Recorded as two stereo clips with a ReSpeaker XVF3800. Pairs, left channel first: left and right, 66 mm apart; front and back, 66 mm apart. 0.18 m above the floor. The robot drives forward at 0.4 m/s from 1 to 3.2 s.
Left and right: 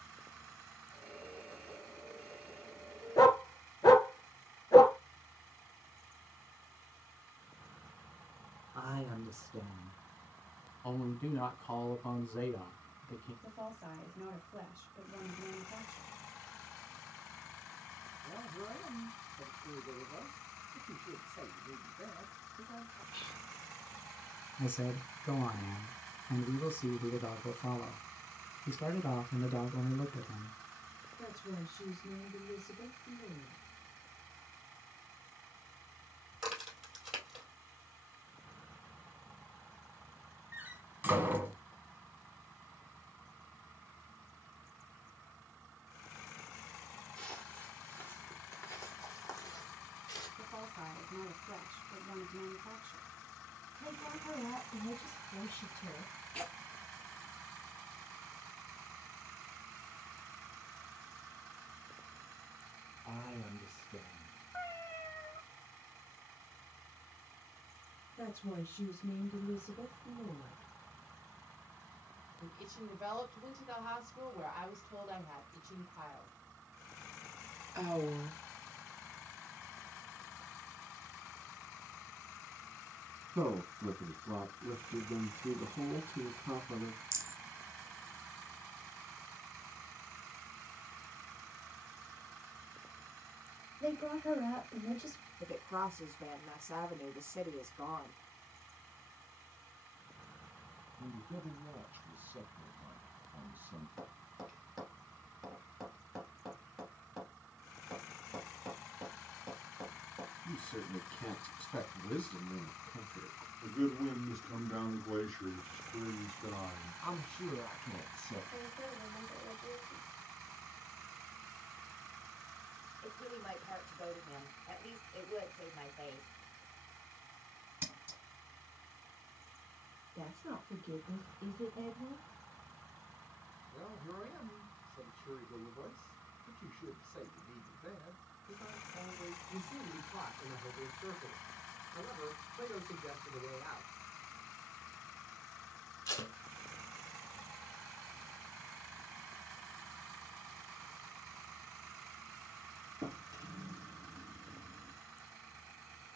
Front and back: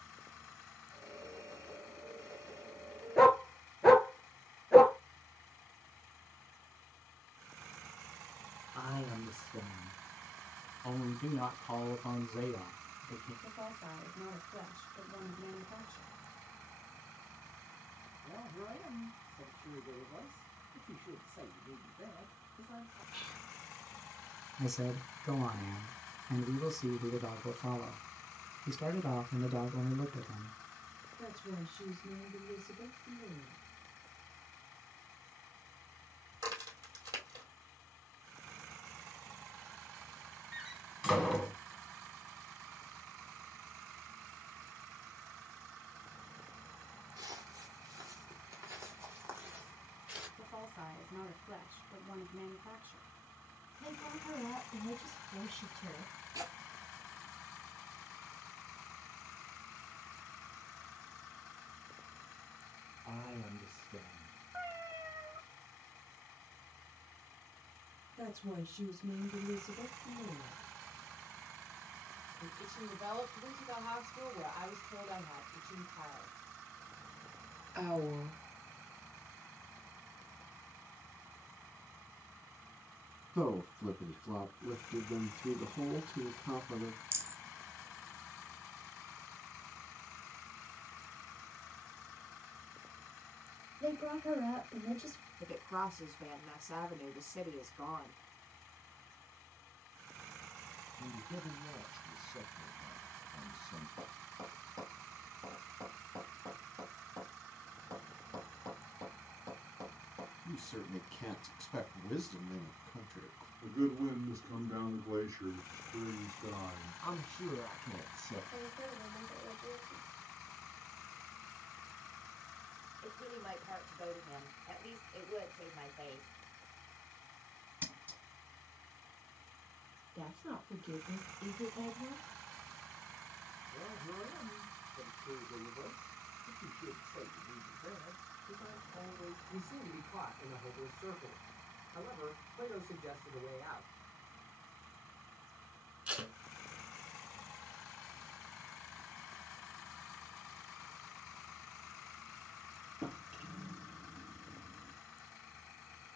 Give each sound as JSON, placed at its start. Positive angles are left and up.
{"t": 3.2, "sound": "a dog barking", "azimuth_deg": 85, "distance_m": 0.8}
{"t": 8.7, "sound": "a man speaking", "azimuth_deg": -130, "distance_m": 2.5}
{"t": 10.8, "sound": "a man speaking", "azimuth_deg": 65, "distance_m": 1.1}
{"t": 13.4, "sound": "a woman speaking", "azimuth_deg": -155, "distance_m": 3.0}
{"t": 18.2, "sound": "a man speaking", "azimuth_deg": 175, "distance_m": 1.3}
{"t": 23.1, "sound": "whispering", "azimuth_deg": 95, "distance_m": 2.0}
{"t": 24.6, "sound": "a man speaking", "azimuth_deg": 95, "distance_m": 1.1}
{"t": 31.2, "sound": "a woman speaking", "azimuth_deg": 95, "distance_m": 2.5}
{"t": 36.3, "sound": "a crack", "azimuth_deg": -170, "distance_m": 2.5}
{"t": 40.5, "sound": "a door slam", "azimuth_deg": -115, "distance_m": 1.2}
{"t": 47.2, "sound": "footsteps", "azimuth_deg": 170, "distance_m": 1.7}
{"t": 50.4, "sound": "a woman speaking", "azimuth_deg": -140, "distance_m": 1.1}
{"t": 53.8, "sound": "a woman speaking", "azimuth_deg": 75, "distance_m": 1.7}
{"t": 56.3, "sound": "tearing paper", "azimuth_deg": 160, "distance_m": 1.6}
{"t": 63.0, "sound": "a man speaking", "azimuth_deg": -170, "distance_m": 1.5}
{"t": 64.5, "sound": "a cat meowing", "azimuth_deg": 135, "distance_m": 1.1}
{"t": 68.2, "sound": "a woman speaking", "azimuth_deg": 140, "distance_m": 2.0}
{"t": 72.4, "sound": "a woman speaking", "azimuth_deg": -155, "distance_m": 2.5}
{"t": 77.7, "sound": "a woman speaking", "azimuth_deg": -140, "distance_m": 3.0}
{"t": 83.3, "sound": "a man speaking", "azimuth_deg": -120, "distance_m": 1.4}
{"t": 87.1, "sound": "a rattle", "azimuth_deg": -130, "distance_m": 1.1}
{"t": 93.8, "sound": "a woman speaking", "azimuth_deg": -150, "distance_m": 3.0}
{"t": 95.4, "sound": "a woman speaking", "azimuth_deg": -120, "distance_m": 1.7}
{"t": 101.0, "sound": "a man speaking", "azimuth_deg": -115, "distance_m": 1.4}
{"t": 104.0, "sound": "tapping", "azimuth_deg": -175, "distance_m": 2.5}
{"t": 110.5, "sound": "a man speaking", "azimuth_deg": 75, "distance_m": 1.2}
{"t": 113.6, "sound": "a man speaking", "azimuth_deg": 180, "distance_m": 1.8}
{"t": 117.0, "sound": "a woman speaking", "azimuth_deg": 40, "distance_m": 1.0}
{"t": 118.5, "sound": "a woman speaking", "azimuth_deg": -155, "distance_m": 3.5}
{"t": 123.0, "sound": "a woman speaking", "azimuth_deg": 135, "distance_m": 1.1}
{"t": 127.8, "sound": "scissors", "azimuth_deg": -135, "distance_m": 1.2}
{"t": 130.2, "sound": "a woman speaking", "azimuth_deg": -115, "distance_m": 3.0}
{"t": 133.7, "sound": "a man speaking", "azimuth_deg": 150, "distance_m": 1.4}
{"t": 139.5, "sound": "a man speaking", "azimuth_deg": -175, "distance_m": 2.5}
{"t": 146.1, "sound": "tape being pulled", "azimuth_deg": 110, "distance_m": 0.5}
{"t": 153.0, "sound": "a drawer", "azimuth_deg": -120, "distance_m": 2.0}